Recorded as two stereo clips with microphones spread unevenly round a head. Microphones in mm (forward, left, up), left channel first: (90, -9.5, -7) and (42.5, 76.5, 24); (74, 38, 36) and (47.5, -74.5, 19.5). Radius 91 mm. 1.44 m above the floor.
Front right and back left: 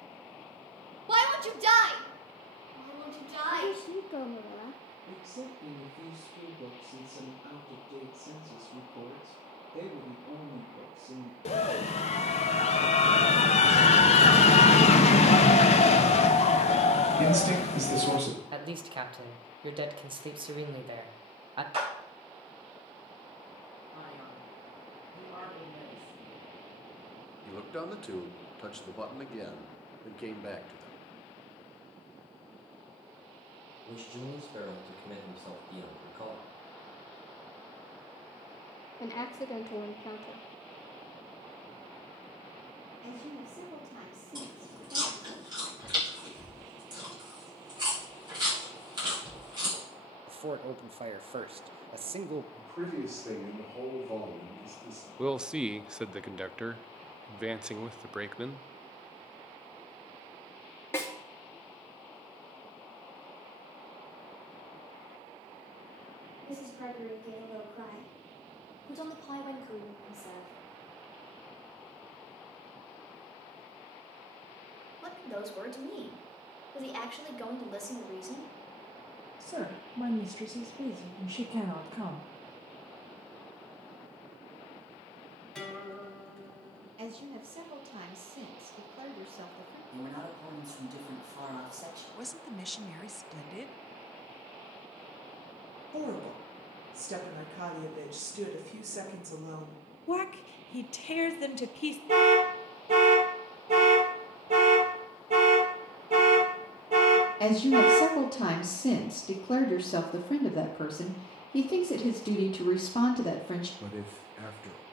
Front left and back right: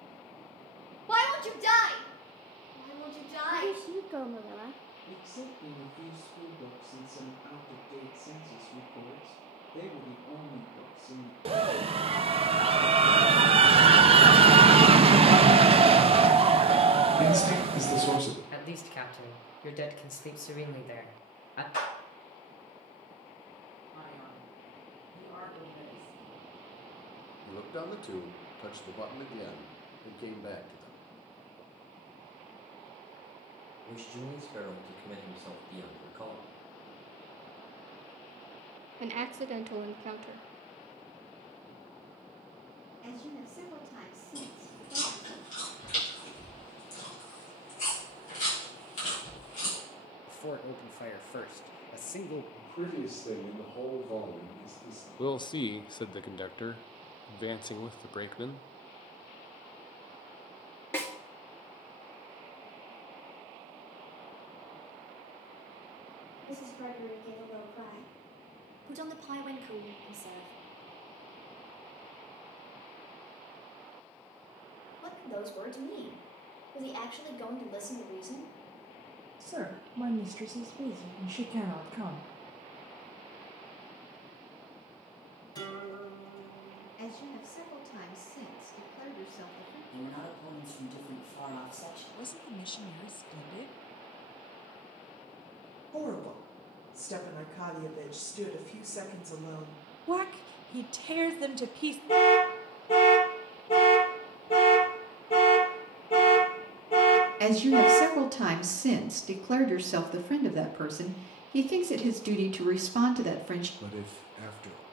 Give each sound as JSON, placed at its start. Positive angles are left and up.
{"t": 1.1, "sound": "a shout", "azimuth_deg": 160, "distance_m": 0.6}
{"t": 3.5, "sound": "a woman speaking", "azimuth_deg": -25, "distance_m": 0.6}
{"t": 5.1, "sound": "a woman speaking", "azimuth_deg": 125, "distance_m": 2.0}
{"t": 11.4, "sound": "a scream", "azimuth_deg": -65, "distance_m": 0.8}
{"t": 17.2, "sound": "a man speaking", "azimuth_deg": 120, "distance_m": 3.0}
{"t": 18.5, "sound": "a man speaking", "azimuth_deg": 80, "distance_m": 1.2}
{"t": 21.7, "sound": "a clap", "azimuth_deg": 100, "distance_m": 5.5}
{"t": 23.9, "sound": "a man speaking", "azimuth_deg": 105, "distance_m": 5.0}
{"t": 27.4, "sound": "a man speaking", "azimuth_deg": 20, "distance_m": 1.6}
{"t": 33.9, "sound": "a man speaking", "azimuth_deg": 180, "distance_m": 2.5}
{"t": 39.0, "sound": "a woman speaking", "azimuth_deg": -120, "distance_m": 0.6}
{"t": 43.0, "sound": "a woman speaking", "azimuth_deg": 160, "distance_m": 3.0}
{"t": 44.4, "sound": "chewing", "azimuth_deg": 75, "distance_m": 6.5}
{"t": 50.3, "sound": "a man speaking", "azimuth_deg": 90, "distance_m": 0.7}
{"t": 52.5, "sound": "a man speaking", "azimuth_deg": 55, "distance_m": 5.0}
{"t": 55.2, "sound": "a man speaking", "azimuth_deg": 25, "distance_m": 0.5}
{"t": 60.9, "sound": "a snare drum", "azimuth_deg": 10, "distance_m": 2.5}
{"t": 66.5, "sound": "a woman speaking", "azimuth_deg": 90, "distance_m": 6.0}
{"t": 68.9, "sound": "a woman speaking", "azimuth_deg": -125, "distance_m": 1.1}
{"t": 75.0, "sound": "a woman speaking", "azimuth_deg": 25, "distance_m": 3.5}
{"t": 79.4, "sound": "a woman speaking", "azimuth_deg": -175, "distance_m": 1.2}
{"t": 85.5, "sound": "a guitar", "azimuth_deg": 30, "distance_m": 3.5}
{"t": 87.0, "sound": "a woman speaking", "azimuth_deg": 95, "distance_m": 1.7}
{"t": 89.9, "sound": "a man speaking", "azimuth_deg": 70, "distance_m": 3.5}
{"t": 92.2, "sound": "a woman speaking", "azimuth_deg": 30, "distance_m": 0.7}
{"t": 95.9, "sound": "a woman speaking", "azimuth_deg": 130, "distance_m": 2.0}
{"t": 100.1, "sound": "a woman speaking", "azimuth_deg": -50, "distance_m": 0.8}
{"t": 102.1, "sound": "an alarm", "azimuth_deg": 120, "distance_m": 1.9}
{"t": 107.4, "sound": "a woman speaking", "azimuth_deg": -115, "distance_m": 1.0}
{"t": 113.8, "sound": "a man speaking", "azimuth_deg": -160, "distance_m": 0.7}